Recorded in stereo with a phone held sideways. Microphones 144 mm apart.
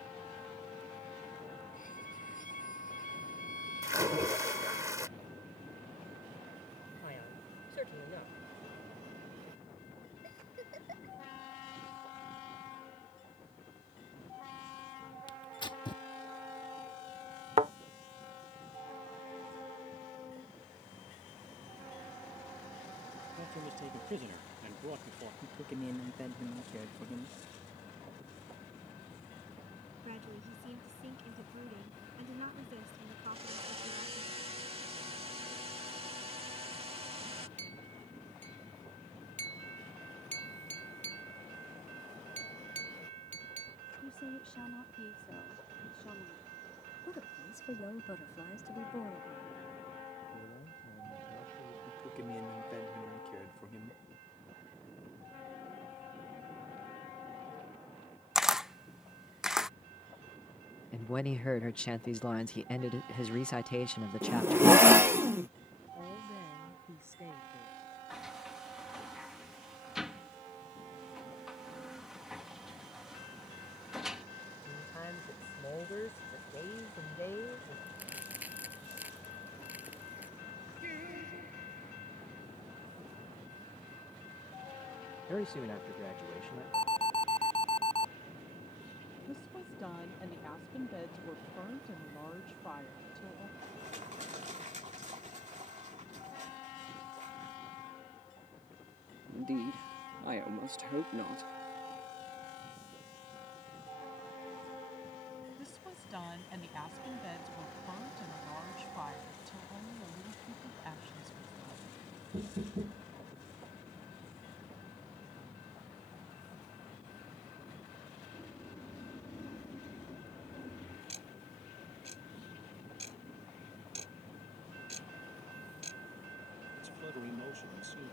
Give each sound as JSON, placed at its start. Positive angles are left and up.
{"t": 1.7, "sound": "a violin", "side_deg": 65}
{"t": 3.8, "sound": "a splash", "side_deg": -20}
{"t": 7.0, "sound": "a man speaking", "side_deg": 85}
{"t": 10.2, "sound": "a giggle", "side_deg": -70}
{"t": 15.3, "sound": "tearing paper", "side_deg": 35}
{"t": 17.6, "sound": "a thud", "side_deg": -50}
{"t": 23.4, "sound": "a man speaking", "side_deg": -55}
{"t": 25.4, "sound": "a man speaking", "side_deg": 0}
{"t": 30.1, "sound": "a woman speaking", "side_deg": -50}
{"t": 33.2, "sound": "a blender", "side_deg": -40}
{"t": 37.6, "sound": "a clink", "side_deg": -55}
{"t": 44.0, "sound": "a woman speaking", "side_deg": 5}
{"t": 47.1, "sound": "a woman speaking", "side_deg": 20}
{"t": 50.3, "sound": "a man speaking", "side_deg": 65}
{"t": 51.9, "sound": "a man speaking", "side_deg": 5}
{"t": 58.4, "sound": "a camera shutter", "side_deg": -5}
{"t": 60.9, "sound": "a man speaking", "side_deg": 5}
{"t": 64.2, "sound": "a zipper", "side_deg": -15}
{"t": 66.0, "sound": "a woman speaking", "side_deg": -15}
{"t": 68.1, "sound": "a sliding door", "side_deg": -5}
{"t": 74.6, "sound": "a woman speaking", "side_deg": 15}
{"t": 77.9, "sound": "a crack", "side_deg": -10}
{"t": 80.8, "sound": "singing", "side_deg": -75}
{"t": 85.3, "sound": "a man speaking", "side_deg": 5}
{"t": 86.7, "sound": "an alarm", "side_deg": 40}
{"t": 89.3, "sound": "a woman speaking", "side_deg": 5}
{"t": 93.6, "sound": "crushing", "side_deg": -55}
{"t": 99.3, "sound": "a man speaking", "side_deg": -70}
{"t": 105.6, "sound": "a woman speaking", "side_deg": 0}
{"t": 112.3, "sound": "knocking", "side_deg": -50}
{"t": 118.3, "sound": "a sliding door", "side_deg": 20}
{"t": 121.1, "sound": "ticking", "side_deg": -50}
{"t": 126.8, "sound": "a man speaking", "side_deg": -50}